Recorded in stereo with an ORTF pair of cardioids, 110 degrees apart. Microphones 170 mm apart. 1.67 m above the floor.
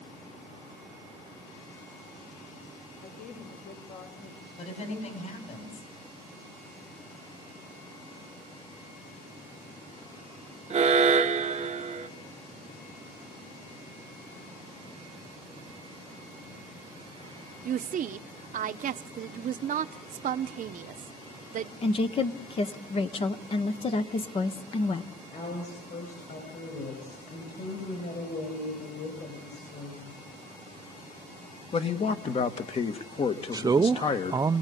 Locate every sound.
3.0 s a woman speaking: 55° left, 5.5 m
4.6 s a woman speaking: 45° left, 7.5 m
10.7 s an alarm: 40° right, 1.4 m
17.6 s a woman speaking: 50° right, 1.2 m
21.8 s a woman speaking: 35° left, 1.3 m
25.3 s a woman speaking: 45° left, 10 m
31.7 s a man speaking: 35° left, 1.9 m
33.5 s a man speaking: 25° right, 0.8 m